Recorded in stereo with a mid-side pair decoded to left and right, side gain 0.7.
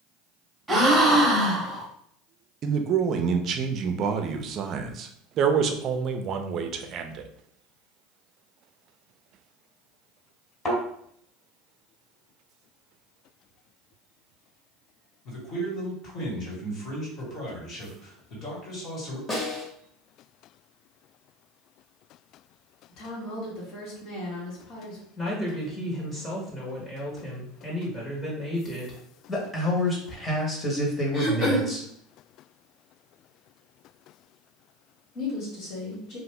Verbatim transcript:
In the growing and changing body of science, there was only one way to end it. With a queer little twinge of infringed proprietorship, the doctor saw some... Tom molded the first man on his potter's... Neither did he himself know what ailed him any better than they did. The hours passed as if they were minutes. Needless to say, J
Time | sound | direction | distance
0.7 | a gasp | 10° right | 1.1 m
2.6 | a man speaking | 45° right | 0.5 m
5.4 | a man speaking | 45° right | 0.5 m
10.7 | a thud | 35° left | 1.9 m
15.2 | a man speaking | 50° left | 1.7 m
19.3 | a snare drum | 15° left | 1.2 m
22.9 | a woman speaking | 55° left | 1.4 m
25.2 | a woman speaking | 25° left | 1.3 m
29.3 | a man speaking | 20° left | 1.3 m
31.1 | throat clearing | 45° left | 1.6 m
35.1 | a woman speaking | 50° left | 1.6 m